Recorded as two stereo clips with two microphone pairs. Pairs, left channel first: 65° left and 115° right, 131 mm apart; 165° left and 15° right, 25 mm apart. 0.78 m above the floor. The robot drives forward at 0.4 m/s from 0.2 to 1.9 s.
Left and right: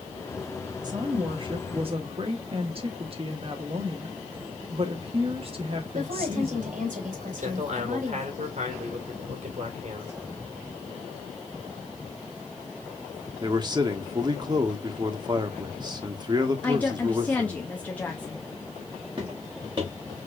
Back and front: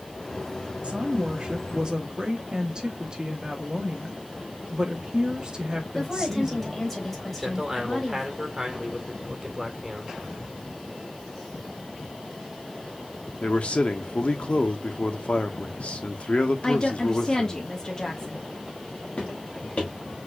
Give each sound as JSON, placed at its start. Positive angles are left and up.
{"t": 0.8, "sound": "a woman speaking", "azimuth_deg": -60, "distance_m": 1.5}
{"t": 5.9, "sound": "a woman speaking", "azimuth_deg": -120, "distance_m": 3.5}
{"t": 7.3, "sound": "a man speaking", "azimuth_deg": -85, "distance_m": 2.0}
{"t": 13.4, "sound": "a man speaking", "azimuth_deg": -170, "distance_m": 1.2}
{"t": 16.6, "sound": "a woman speaking", "azimuth_deg": 130, "distance_m": 1.0}
{"t": 19.2, "sound": "footsteps", "azimuth_deg": -160, "distance_m": 3.0}